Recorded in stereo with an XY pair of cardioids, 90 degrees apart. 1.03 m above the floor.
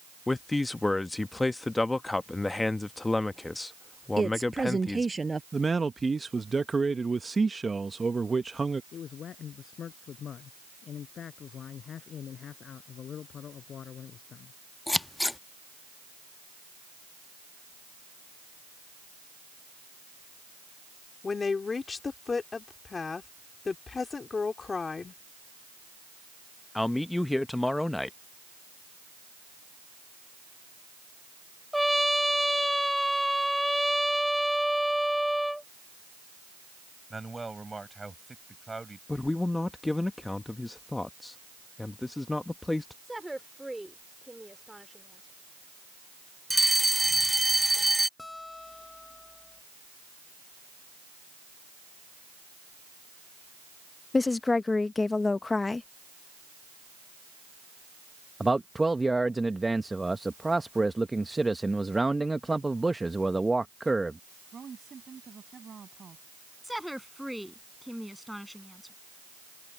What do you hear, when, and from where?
0.3 s a man speaking: 20° left
4.2 s a woman speaking: 20° right
5.5 s a man speaking: 25° right
8.9 s a man speaking: 65° left
14.9 s scissors: 15° left
21.2 s a woman speaking: 40° left
26.8 s a man speaking: 15° left
31.7 s a trumpet: straight ahead
37.1 s a man speaking: 15° right
39.1 s a man speaking: 20° left
43.0 s a woman speaking: 5° right
46.5 s a fire alarm: 10° right
48.2 s a guitar: 20° left
54.1 s a woman speaking: 30° left
58.4 s a man speaking: 10° right
64.5 s a woman speaking: 40° right
66.6 s a woman speaking: 5° left